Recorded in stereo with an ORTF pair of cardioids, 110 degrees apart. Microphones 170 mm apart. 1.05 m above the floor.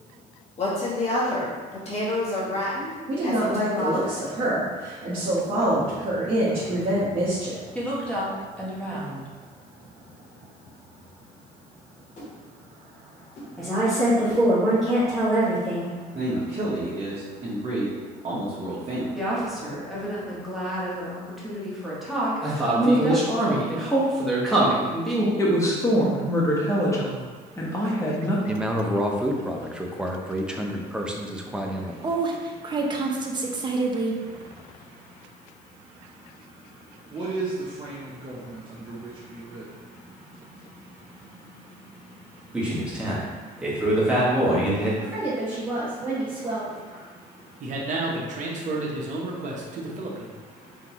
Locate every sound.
0.6 s a woman speaking: 40° left, 1.6 m
3.1 s a woman speaking: 35° right, 1.1 m
7.8 s a woman speaking: 5° left, 1.4 m
12.2 s a whoosh: 45° left, 1.4 m
13.6 s a woman speaking: straight ahead, 1.7 m
16.1 s a man speaking: 40° right, 1.1 m
19.1 s a woman speaking: straight ahead, 1.5 m
22.4 s a man speaking: straight ahead, 1.0 m
25.4 s a woman speaking: 15° left, 1.1 m
28.5 s a man speaking: 5° right, 0.6 m
32.0 s a woman speaking: 30° right, 0.7 m
37.1 s a man speaking: 30° right, 0.8 m
42.5 s a man speaking: 5° right, 1.5 m
45.0 s a woman speaking: 10° right, 1.1 m
47.6 s a man speaking: 45° right, 0.8 m